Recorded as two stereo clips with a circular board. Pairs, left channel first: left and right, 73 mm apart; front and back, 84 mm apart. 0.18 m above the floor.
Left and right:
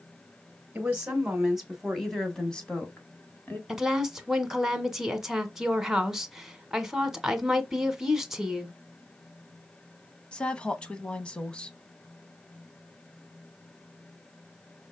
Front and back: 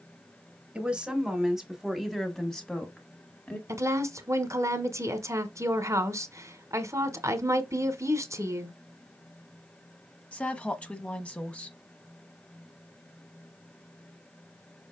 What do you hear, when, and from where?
0.8 s a woman speaking: 125° right, 1.6 m; by 3.6 s 55° left, 1.8 m
3.7 s a woman speaking: 170° right, 1.4 m
10.3 s a woman speaking: 45° left, 1.0 m